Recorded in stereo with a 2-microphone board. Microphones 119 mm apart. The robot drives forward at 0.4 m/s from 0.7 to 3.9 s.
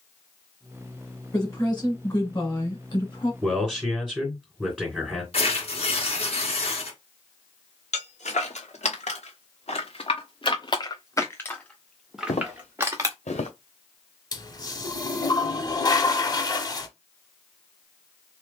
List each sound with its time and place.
1.3 s a woman speaking: 30° left (ahead or behind), 2.5 m; by 3.3 s 40° left (ahead or behind), 2 m
3.4 s a man speaking: centre (ahead or behind), 2.5 m
5.3 s tearing paper: 55° left (ahead or behind), 2.5 m
7.9 s footsteps: 75° left (ahead or behind), 2 m; by 13.2 s 30° right (ahead or behind), 1.3 m
12.3 s footsteps: 80° left, 1.7 m; by 13.5 s 75° left (ahead or behind), 1.7 m
14.3 s a toilet flushing: 35° left (ahead or behind), 0.7 m